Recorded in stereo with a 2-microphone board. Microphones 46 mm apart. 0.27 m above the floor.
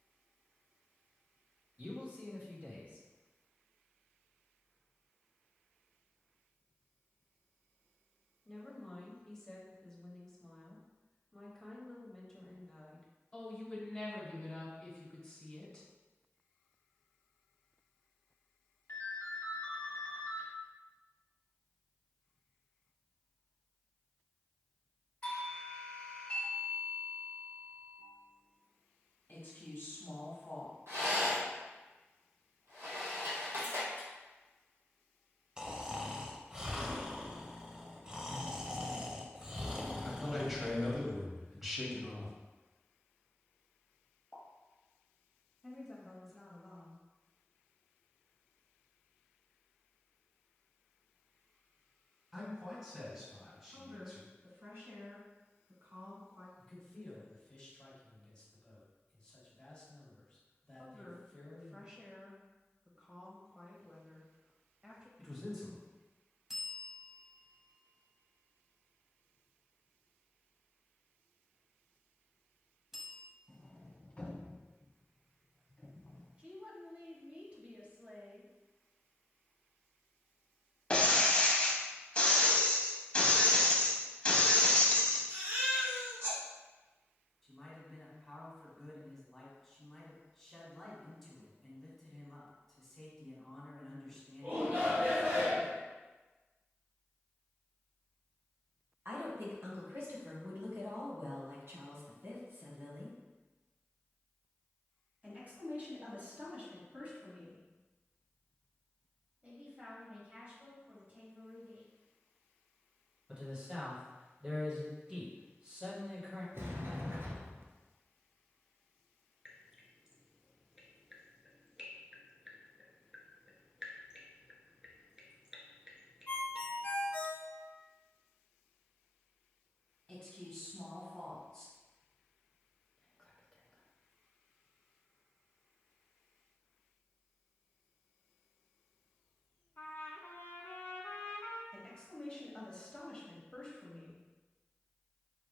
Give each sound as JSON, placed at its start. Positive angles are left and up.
{"t": 1.8, "sound": "a man speaking", "side_deg": -35, "distance_m": 1.7}
{"t": 8.4, "sound": "a woman speaking", "side_deg": 10, "distance_m": 0.9}
{"t": 13.3, "sound": "a woman speaking", "side_deg": 10, "distance_m": 1.3}
{"t": 18.9, "sound": "a ringtone", "side_deg": 55, "distance_m": 1.0}
{"t": 25.2, "sound": "a doorbell", "side_deg": 25, "distance_m": 1.6}
{"t": 29.3, "sound": "a woman speaking", "side_deg": 45, "distance_m": 1.3}
{"t": 30.9, "sound": "a rattle", "side_deg": -75, "distance_m": 1.6}
{"t": 35.6, "sound": "snoring", "side_deg": -20, "distance_m": 0.6}
{"t": 40.0, "sound": "a man speaking", "side_deg": 0, "distance_m": 1.2}
{"t": 44.3, "sound": "a pop", "side_deg": 20, "distance_m": 1.2}
{"t": 45.6, "sound": "a woman speaking", "side_deg": -5, "distance_m": 0.9}
{"t": 52.3, "sound": "a man speaking", "side_deg": -15, "distance_m": 2.0}
{"t": 53.7, "sound": "a woman speaking", "side_deg": -60, "distance_m": 1.9}
{"t": 56.6, "sound": "a man speaking", "side_deg": 20, "distance_m": 1.4}
{"t": 60.8, "sound": "a woman speaking", "side_deg": -15, "distance_m": 1.1}
{"t": 65.2, "sound": "a man speaking", "side_deg": 0, "distance_m": 0.9}
{"t": 66.5, "sound": "a bell", "side_deg": -5, "distance_m": 0.8}
{"t": 73.5, "sound": "a sliding door", "side_deg": 25, "distance_m": 1.4}
{"t": 76.4, "sound": "a woman speaking", "side_deg": -25, "distance_m": 1.1}
{"t": 80.9, "sound": "breaking glass", "side_deg": 30, "distance_m": 0.8}
{"t": 85.3, "sound": "a baby crying", "side_deg": -65, "distance_m": 1.7}
{"t": 87.4, "sound": "a man speaking", "side_deg": 0, "distance_m": 1.6}
{"t": 94.4, "sound": "a shout", "side_deg": -50, "distance_m": 1.5}
{"t": 99.0, "sound": "a woman speaking", "side_deg": -55, "distance_m": 1.6}
{"t": 105.2, "sound": "a woman speaking", "side_deg": -35, "distance_m": 1.9}
{"t": 109.4, "sound": "a man speaking", "side_deg": -35, "distance_m": 1.2}
{"t": 113.3, "sound": "a man speaking", "side_deg": -20, "distance_m": 1.3}
{"t": 116.5, "sound": "a sliding door", "side_deg": -65, "distance_m": 0.7}
{"t": 119.5, "sound": "dripping", "side_deg": -15, "distance_m": 0.8}
{"t": 126.3, "sound": "a ringtone", "side_deg": 45, "distance_m": 1.0}
{"t": 130.1, "sound": "a woman speaking", "side_deg": 20, "distance_m": 1.6}
{"t": 133.0, "sound": "whispering", "side_deg": 10, "distance_m": 1.0}
{"t": 139.8, "sound": "a trumpet", "side_deg": 50, "distance_m": 0.6}
{"t": 141.7, "sound": "a woman speaking", "side_deg": 20, "distance_m": 1.1}